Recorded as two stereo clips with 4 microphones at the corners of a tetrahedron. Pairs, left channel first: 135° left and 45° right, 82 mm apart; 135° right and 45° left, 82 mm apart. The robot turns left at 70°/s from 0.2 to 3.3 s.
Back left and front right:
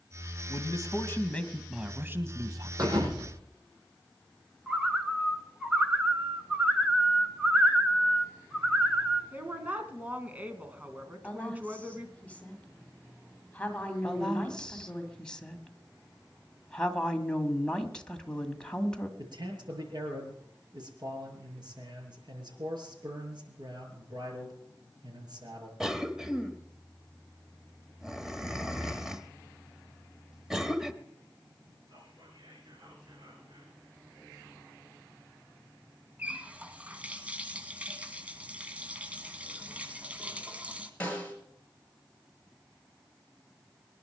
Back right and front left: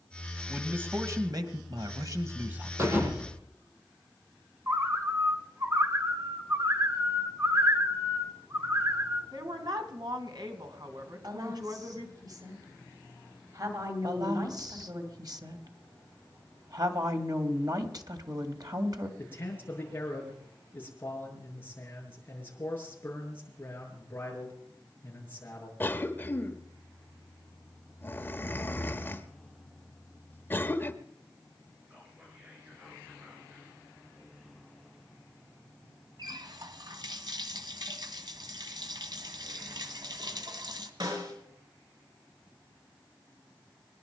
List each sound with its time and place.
0.5 s a man speaking: 125° left, 1.7 m; by 2.7 s 30° right, 1.7 m
2.8 s a thud: 10° right, 6.5 m; by 3.4 s 45° right, 6.5 m
4.7 s a bird: 25° left, 1.5 m
9.3 s a woman speaking: 25° left, 3 m
11.2 s a woman speaking: 65° left, 2.5 m
14.0 s a woman speaking: 55° left, 2 m
19.2 s a man speaking: 70° right, 6.5 m
25.8 s a cough: 120° right, 1.2 m
31.9 s whispering: 30° right, 4.5 m
36.2 s a running tap: 25° left, 1.7 m
41.0 s a snare drum: 65° left, 5.5 m